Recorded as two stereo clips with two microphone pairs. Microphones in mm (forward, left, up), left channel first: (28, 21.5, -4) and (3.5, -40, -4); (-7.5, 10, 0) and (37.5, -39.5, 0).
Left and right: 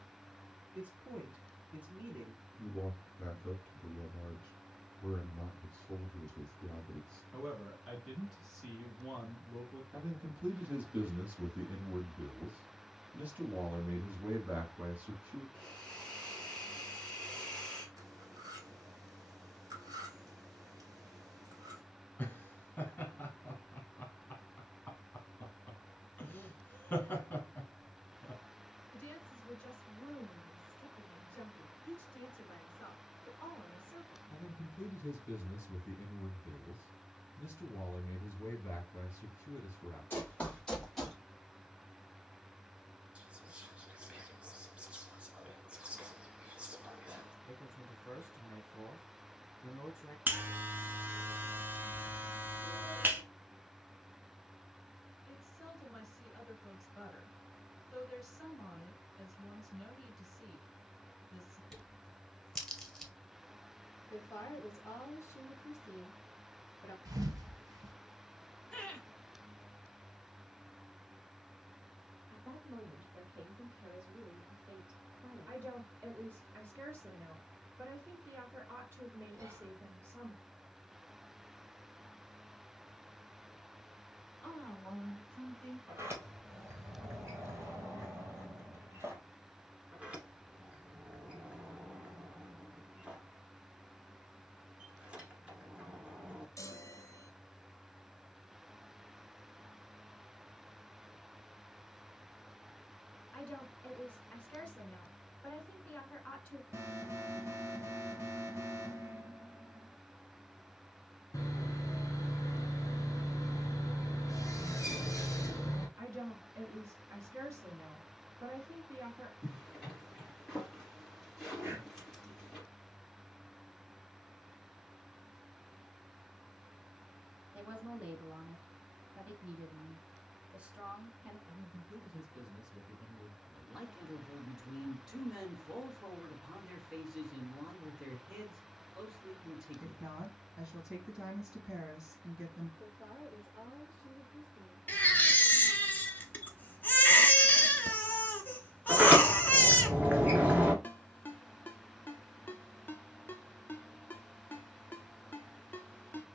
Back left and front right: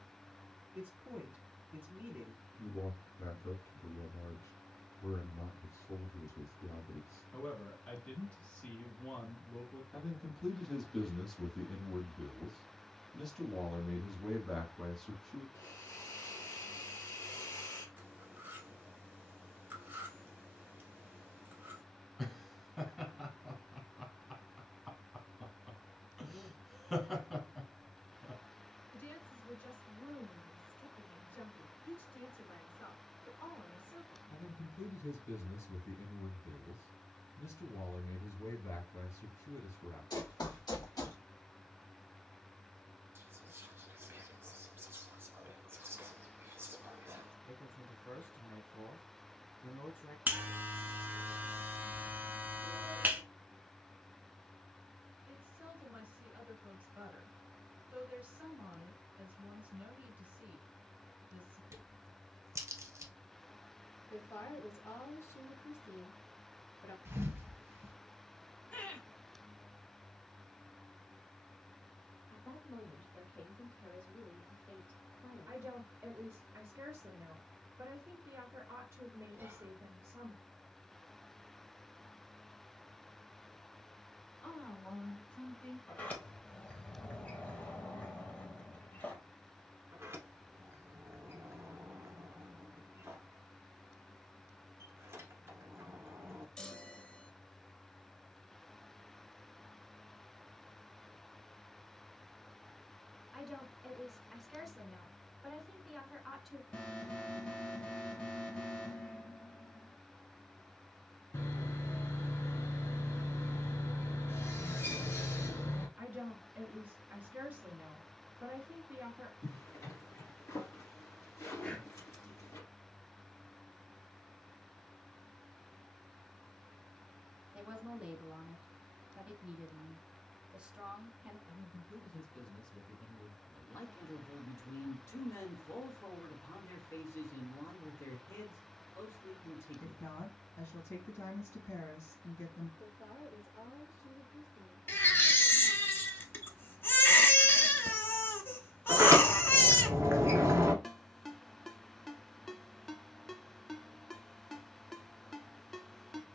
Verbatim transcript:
Its point, its meaning. What method do you urge? We're not its soldiers with flagons. However, I didn't see one local... Having completed his business with the inward bills, Mister Waller made his way back by a circuitous... The dances were just whirling and skipping and jumping, each dancer by himself, but all in a circle. Having completed his business with the inward bills, Mister Waller made his way back by a circuitous route. April twenty-first to May fourth, the notes like... It's seldom I see other folks' butter, though there's some on it as one's no need to see. This... The fire is all super crystal, but I'm... At that moment, there came from Kara's room a faint cry. I don't, at least, I scarcely know, but I think the author ought to have made her say them somehow. I want something. I don't, at least, I scarcely know, but I think the author ought to have... I don't, at least, I scarcely know, but I think the author... There was no label on it, but it needed one. The strong pen... Having completed his business with the inward... A light interval between two men fall forward upon their faces in line with their heads closely contiguous. If not, I shall take the diamonds to Paris and get them... So far it was all super crystal.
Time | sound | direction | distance
0.8 | a man speaking | 75° right | 1.3 m
2.6 | a man speaking | 140° left | 2.5 m
7.3 | a man speaking | 165° left | 1.4 m
9.9 | a man speaking | 145° right | 1.3 m
15.5 | a hiss | 140° left | 2.5 m
18.0 | cutlery clinking | 105° right | 1.8 m
22.2 | laughter | 40° left | 1.2 m
28.9 | a woman speaking | 115° left | 1.4 m
34.3 | a man speaking | 115° left | 2.5 m
40.1 | running footsteps | 130° left | 1.7 m
43.1 | whispering | 50° right | 1.2 m
47.4 | a man speaking | 90° left | 2.0 m
50.3 | a buzzer | 80° right | 0.7 m
55.2 | a woman speaking | 20° right | 1.5 m
61.7 | a crack | 15° right | 1.0 m
64.1 | a woman speaking | 100° left | 1.6 m
67.0 | a thud | 95° right | 0.8 m
68.7 | laughter | 125° left | 1.1 m
72.3 | a woman speaking | 175° right | 1.9 m
75.5 | a woman speaking | 70° right | 1.9 m
79.3 | whispering | 95° right | 2.5 m
84.4 | a woman speaking | 105° left | 1.3 m
85.9 | a sliding door | 160° right | 1.4 m
89.9 | a sliding door | 45° right | 1.1 m
96.6 | a chime | 55° left | 0.8 m
103.3 | a woman speaking | 40° left | 1.1 m
106.7 | an alarm | 155° right | 1.5 m
111.3 | sawing | 90° left | 1.5 m
116.0 | a woman speaking | 100° right | 1.8 m
119.4 | a zipper | 150° left | 2.5 m
121.6 | breathing | 160° right | 1.3 m
127.5 | a woman speaking | 85° right | 1.1 m
131.5 | a man speaking | 170° right | 1.1 m
133.5 | a man speaking | 165° left | 1.8 m
139.8 | a woman speaking | 170° left | 2.5 m
142.8 | a woman speaking | 150° left | 1.9 m
144.9 | a baby crying | 110° left | 0.7 m
148.9 | a sliding door | 55° right | 1.0 m
150.8 | a ringtone | 45° left | 0.5 m